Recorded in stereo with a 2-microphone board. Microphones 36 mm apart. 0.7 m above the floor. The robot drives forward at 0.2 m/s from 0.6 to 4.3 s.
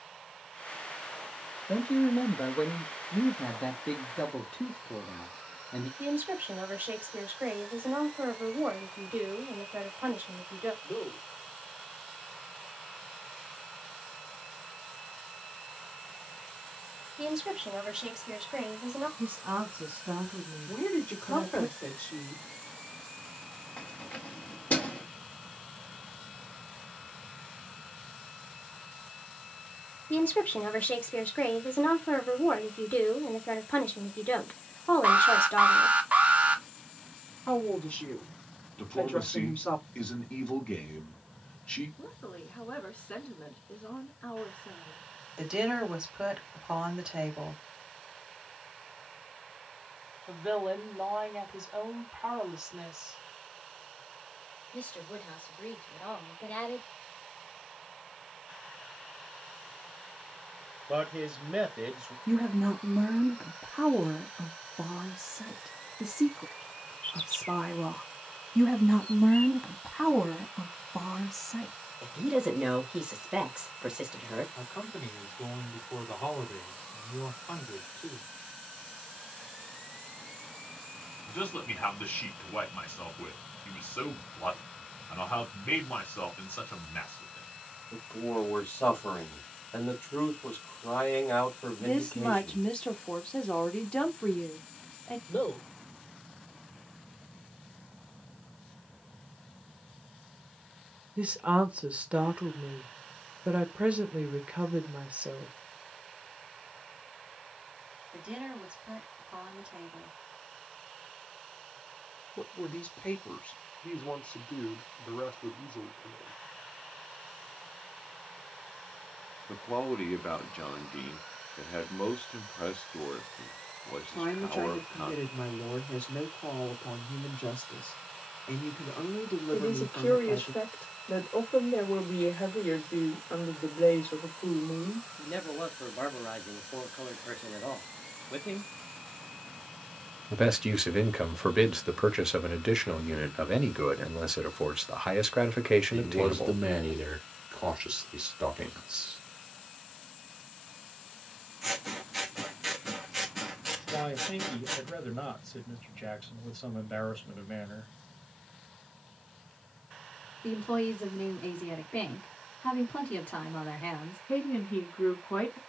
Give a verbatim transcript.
Don't you remember when you had that big double tooth pulled out? And the inscription over Shakespeare's grave is an offer of reward if you do, and a threat of punishment if you don't. No. The inscription over Shakespeare's grave is an offer. This answer startled me. Where did you come from? Said she. The inscription over Shakespeare's grave is an offer of reward if you do, and a threat of punishment if you don't. All in choice doggerel. How old is you? Diplomacy is an evil game. She... Luckily, however, sentiment is on our side. The dinner was put upon the table. The villain gnawing at his own powerlessness. Mister Woodhouse agreed to it all, but added... But his methods... You have not learned the power of far sight, the secret of Spy Rock. You have not learned the power of far sight. If he doesn't know, he suspects, persisted Hurt. Our company is going before the holidays, and you're hungry, too. Just let me have the sheet to wipe myself with. He was so bloody, and I have made myself in such a mess with it. The poor were suffering, and the truth was crying out for vindication. This much Mister Forbes has already done for you. And no. This answer startled me, but I presently recovered myself. The dinner was put upon the table. What were these papers? These once subdued, the rest would easily come in. The quality about John Dee that had most impressed Dorothy was his crime which I have committed, my lord, has no call upon human justice, and you can only deliver me from it. It is a curious fact that often there will be a heavier dew under the blaze of a full moon. He never was for barbarizing a four-colored person at all. Whipping? The best use of income forbids the purchase of an additional unit of any good unless it affords the highest gratification it obtainable. It was the man-eater, cautiously stalking us. Why, thank you, I'd rather not, said Mister Jackson with some embarrassment of manner. The employees of New Asiatic Bank, having plenty of time on their hands, Katie and he grew quite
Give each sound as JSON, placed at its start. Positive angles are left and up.
{"t": 1.7, "sound": "a man speaking", "side_deg": 35, "distance_m": 0.9}
{"t": 6.0, "sound": "a woman speaking", "side_deg": -65, "distance_m": 1.3}
{"t": 10.8, "sound": "a man speaking", "side_deg": 70, "distance_m": 2.5}
{"t": 17.2, "sound": "a woman speaking", "side_deg": -15, "distance_m": 1.7}
{"t": 19.2, "sound": "a woman speaking", "side_deg": -65, "distance_m": 1.5}
{"t": 20.7, "sound": "a woman speaking", "side_deg": 65, "distance_m": 1.6}
{"t": 23.8, "sound": "keys jangling", "side_deg": 45, "distance_m": 1.2}
{"t": 30.1, "sound": "a woman speaking", "side_deg": 60, "distance_m": 1.1}
{"t": 35.0, "sound": "an alarm", "side_deg": -40, "distance_m": 0.7}
{"t": 37.5, "sound": "a woman speaking", "side_deg": 45, "distance_m": 2.0}
{"t": 38.8, "sound": "a man speaking", "side_deg": 35, "distance_m": 1.2}
{"t": 42.0, "sound": "a woman speaking", "side_deg": 50, "distance_m": 1.8}
{"t": 45.4, "sound": "a woman speaking", "side_deg": -15, "distance_m": 1.6}
{"t": 50.3, "sound": "a woman speaking", "side_deg": -15, "distance_m": 1.7}
{"t": 54.7, "sound": "a woman speaking", "side_deg": 55, "distance_m": 3.0}
{"t": 60.9, "sound": "a man speaking", "side_deg": -20, "distance_m": 0.8}
{"t": 62.3, "sound": "a woman speaking", "side_deg": -10, "distance_m": 0.6}
{"t": 67.0, "sound": "a bird", "side_deg": 45, "distance_m": 0.6}
{"t": 68.5, "sound": "a woman speaking", "side_deg": 5, "distance_m": 0.9}
{"t": 72.0, "sound": "a woman speaking", "side_deg": -20, "distance_m": 1.1}
{"t": 74.5, "sound": "a man speaking", "side_deg": 60, "distance_m": 1.8}
{"t": 81.3, "sound": "a man speaking", "side_deg": 80, "distance_m": 2.5}
{"t": 87.9, "sound": "a man speaking", "side_deg": 75, "distance_m": 2.0}
{"t": 91.8, "sound": "a woman speaking", "side_deg": 35, "distance_m": 0.8}
{"t": 95.3, "sound": "a man speaking", "side_deg": 70, "distance_m": 3.0}
{"t": 101.2, "sound": "a woman speaking", "side_deg": -40, "distance_m": 0.8}
{"t": 108.1, "sound": "a woman speaking", "side_deg": -25, "distance_m": 1.7}
{"t": 112.4, "sound": "a woman speaking", "side_deg": 45, "distance_m": 1.8}
{"t": 113.8, "sound": "a man speaking", "side_deg": 45, "distance_m": 2.0}
{"t": 119.5, "sound": "a man speaking", "side_deg": 35, "distance_m": 0.6}
{"t": 124.2, "sound": "a woman speaking", "side_deg": 60, "distance_m": 1.7}
{"t": 129.5, "sound": "a woman speaking", "side_deg": 80, "distance_m": 2.0}
{"t": 135.2, "sound": "a man speaking", "side_deg": 40, "distance_m": 1.0}
{"t": 140.3, "sound": "a man speaking", "side_deg": -15, "distance_m": 0.6}
{"t": 145.9, "sound": "a man speaking", "side_deg": -25, "distance_m": 1.5}
{"t": 151.6, "sound": "scissors", "side_deg": -5, "distance_m": 0.7}
{"t": 153.9, "sound": "a man speaking", "side_deg": 15, "distance_m": 1.0}
{"t": 160.4, "sound": "a woman speaking", "side_deg": 60, "distance_m": 2.0}
{"t": 164.3, "sound": "a woman speaking", "side_deg": 60, "distance_m": 2.5}